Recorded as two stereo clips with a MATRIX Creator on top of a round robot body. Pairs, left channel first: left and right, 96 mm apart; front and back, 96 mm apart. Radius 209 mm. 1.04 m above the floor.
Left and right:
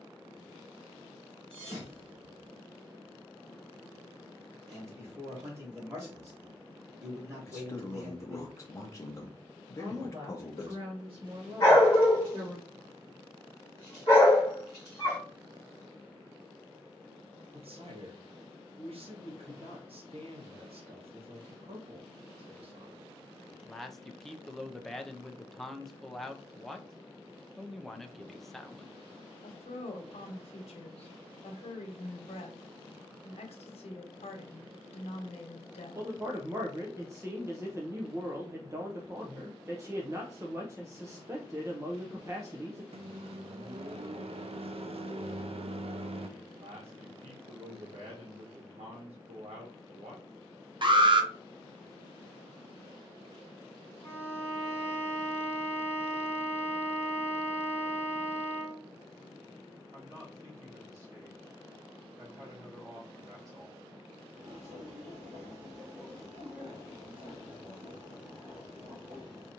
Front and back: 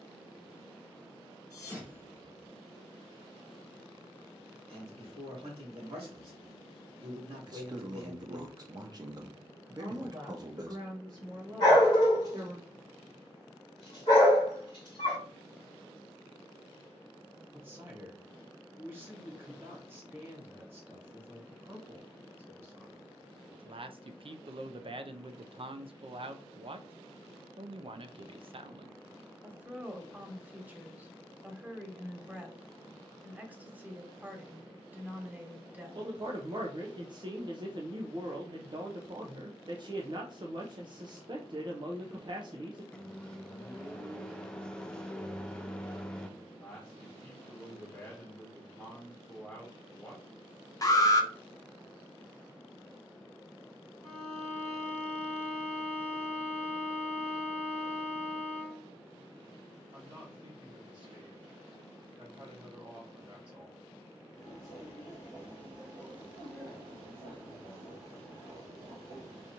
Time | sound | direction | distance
1.5 | a thud | 125° right | 3 m
4.7 | a man speaking | 150° right | 3 m
7.5 | a man speaking | 145° left | 0.9 m
9.8 | a woman speaking | 125° right | 1.6 m
11.6 | a dog barking | 30° left | 0.8 m
17.5 | a man speaking | 110° right | 1.8 m
23.5 | a man speaking | straight behind | 0.7 m
29.4 | a woman speaking | 105° left | 1.1 m
36.0 | a man speaking | 145° right | 0.8 m
42.9 | a microwave | 80° right | 0.6 m
46.4 | a man speaking | 85° right | 1.1 m
50.8 | an alarm | 55° right | 0.9 m
54.0 | a violin | 160° right | 1.5 m
59.9 | a man speaking | 140° right | 3 m
64.3 | footsteps | 95° right | 1.1 m